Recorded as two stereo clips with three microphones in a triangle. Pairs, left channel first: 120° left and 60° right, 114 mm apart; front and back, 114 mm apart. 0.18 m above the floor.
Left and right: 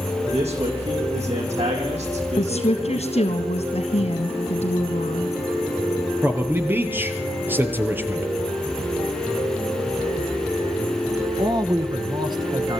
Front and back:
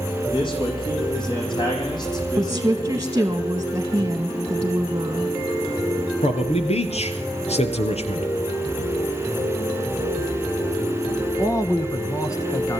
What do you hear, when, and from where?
0.3 s a man speaking: 45° right, 8.5 m; by 3.4 s 55° right, 8 m
2.4 s a woman speaking: 115° left, 3.5 m
6.2 s a man speaking: 10° left, 3 m
11.4 s a man speaking: 45° right, 1.3 m